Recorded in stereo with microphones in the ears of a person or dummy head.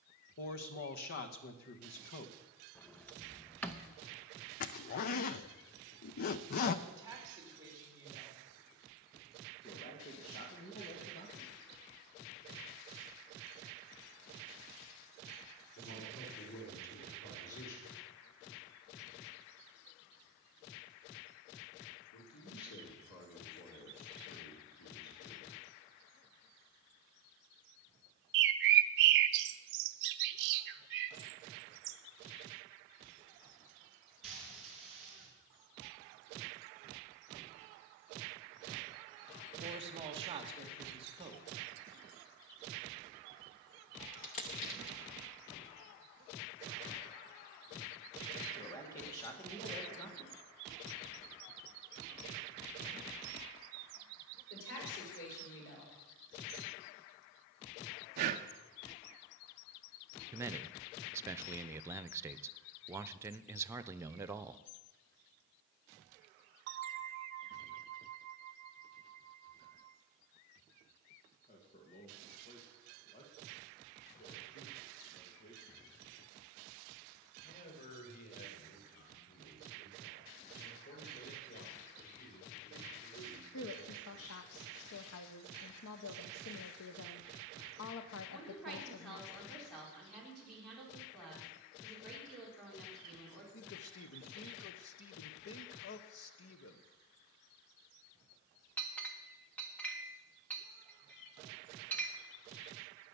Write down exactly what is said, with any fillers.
Four small shots went through his coat. Attack situation do you have? You want to put the word to the proposition. What do you say, Cardinal Foyle, turning to his king? Four small shots went through his coat. The tax situation, you know. To many, especially in the Atlantic states, Washington is hardly known at all. As for lonesome places, elections, or treatment meditation. However, he had no time to waste in thought, and a forty-minute drive completed to peruse. Through it he saw shops, storehouses, and small buildings similar to his own, all a part One of the who prides himself or herself on having to be handled with class is a great deal of growing up to do in order. Think of Stephen, think of Stephen, think of Stephen.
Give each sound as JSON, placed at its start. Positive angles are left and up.
{"t": 0.4, "sound": "a man speaking", "side_deg": 60, "distance_m": 1.2}
{"t": 2.8, "sound": "a sliding door", "side_deg": 10, "distance_m": 0.8}
{"t": 4.6, "sound": "a zipper", "side_deg": 50, "distance_m": 0.6}
{"t": 6.8, "sound": "a woman speaking", "side_deg": -15, "distance_m": 4.5}
{"t": 9.6, "sound": "a man speaking", "side_deg": 30, "distance_m": 2.5}
{"t": 15.8, "sound": "a man speaking", "side_deg": 75, "distance_m": 5.5}
{"t": 22.1, "sound": "a man speaking", "side_deg": 75, "distance_m": 3.5}
{"t": 28.3, "sound": "a bird", "side_deg": -60, "distance_m": 0.7}
{"t": 34.2, "sound": "frying", "side_deg": 0, "distance_m": 6.0}
{"t": 39.6, "sound": "a man speaking", "side_deg": -25, "distance_m": 1.7}
{"t": 44.1, "sound": "a dropped coin", "side_deg": 35, "distance_m": 0.8}
{"t": 48.5, "sound": "a man speaking", "side_deg": 20, "distance_m": 2.5}
{"t": 54.5, "sound": "a woman speaking", "side_deg": 75, "distance_m": 6.0}
{"t": 58.2, "sound": "breathing", "side_deg": -40, "distance_m": 0.7}
{"t": 60.3, "sound": "a man speaking", "side_deg": -15, "distance_m": 0.6}
{"t": 66.7, "sound": "a bell", "side_deg": -60, "distance_m": 1.1}
{"t": 71.5, "sound": "a man speaking", "side_deg": 40, "distance_m": 2.0}
{"t": 77.4, "sound": "a man speaking", "side_deg": 50, "distance_m": 6.0}
{"t": 83.5, "sound": "a woman speaking", "side_deg": 80, "distance_m": 0.9}
{"t": 88.3, "sound": "a woman speaking", "side_deg": 0, "distance_m": 4.5}
{"t": 93.5, "sound": "a man speaking", "side_deg": 70, "distance_m": 1.1}
{"t": 98.8, "sound": "a clink", "side_deg": 10, "distance_m": 1.6}